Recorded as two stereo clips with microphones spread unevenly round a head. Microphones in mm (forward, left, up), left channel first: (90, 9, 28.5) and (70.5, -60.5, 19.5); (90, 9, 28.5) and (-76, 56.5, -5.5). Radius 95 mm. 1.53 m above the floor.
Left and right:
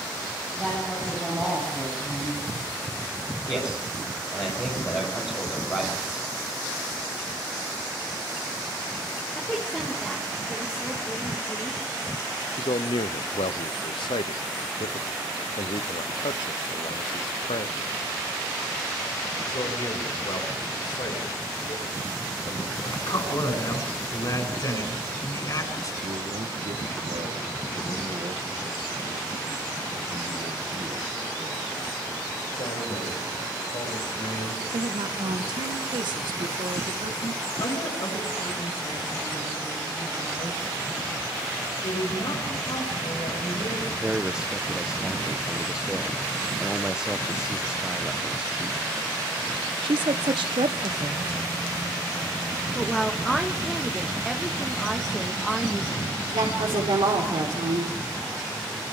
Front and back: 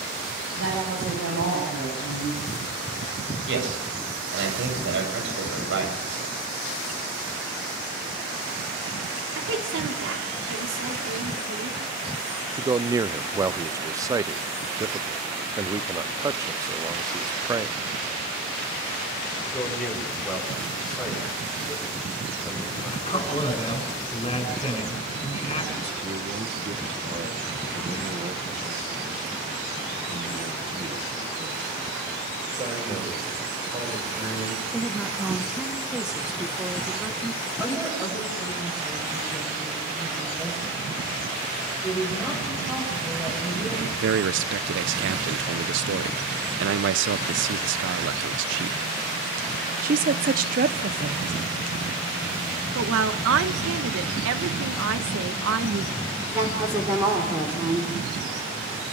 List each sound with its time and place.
0.6 s a woman speaking: 160° left, 9.5 m
3.5 s a man speaking: 150° left, 8.5 m
9.3 s a woman speaking: 155° left, 4.5 m
12.6 s a man speaking: 95° left, 0.5 m
19.4 s a man speaking: 70° left, 9 m
22.9 s a man speaking: 40° left, 8.5 m
26.0 s a man speaking: 140° right, 1.5 m
32.5 s a man speaking: 105° left, 6.5 m
34.7 s a woman speaking: 110° right, 1.6 m
37.6 s a woman speaking: 80° left, 9 m
44.0 s a man speaking: 165° left, 0.5 m
49.8 s a woman speaking: 145° right, 0.7 m
52.8 s a woman speaking: 160° left, 1.4 m
56.3 s a woman speaking: 115° right, 4.5 m